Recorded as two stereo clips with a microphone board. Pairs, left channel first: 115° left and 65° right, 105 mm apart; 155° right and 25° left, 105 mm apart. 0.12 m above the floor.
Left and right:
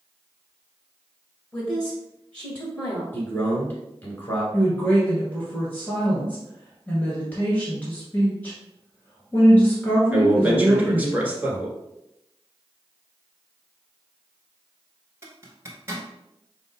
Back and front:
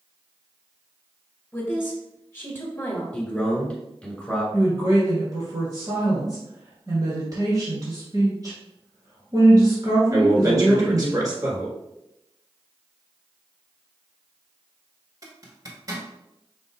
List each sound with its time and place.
1.5 s a woman speaking: 170° left, 1.4 m
3.1 s a man speaking: 140° left, 1.4 m
4.5 s a woman speaking: 45° left, 1.9 m
10.1 s a man speaking: straight ahead, 1.6 m
15.2 s a zipper: 15° right, 1.3 m